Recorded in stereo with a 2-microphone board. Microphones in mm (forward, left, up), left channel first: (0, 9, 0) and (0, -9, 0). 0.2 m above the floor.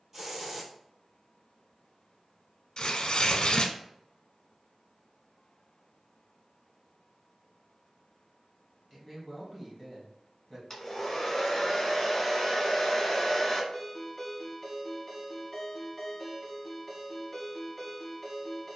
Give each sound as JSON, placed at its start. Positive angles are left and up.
{"t": 0.1, "sound": "a hiss", "side_deg": -25, "distance_m": 1.4}
{"t": 2.8, "sound": "tearing paper", "side_deg": 60, "distance_m": 0.5}
{"t": 8.9, "sound": "a man speaking", "side_deg": 5, "distance_m": 1.6}
{"t": 10.7, "sound": "a hair dryer", "side_deg": 15, "distance_m": 1.1}
{"t": 13.7, "sound": "a ringtone", "side_deg": 15, "distance_m": 1.8}